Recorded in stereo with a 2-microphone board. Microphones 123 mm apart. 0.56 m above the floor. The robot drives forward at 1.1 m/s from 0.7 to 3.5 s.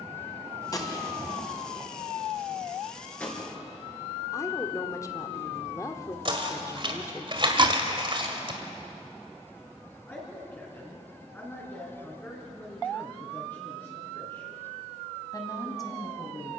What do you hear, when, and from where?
0.7 s a gunshot: 30° left (ahead or behind), 2 m; by 3.6 s 10° left (ahead or behind), 5 m
4.3 s a woman speaking: 25° left (ahead or behind), 1.4 m
6.2 s knocking: 45° right (ahead or behind), 2.0 m
7.6 s dishes clattering: 40° right (ahead or behind), 0.6 m
10.1 s a man speaking: 15° left (ahead or behind), 5 m
15.3 s a woman speaking: 30° left (ahead or behind), 3 m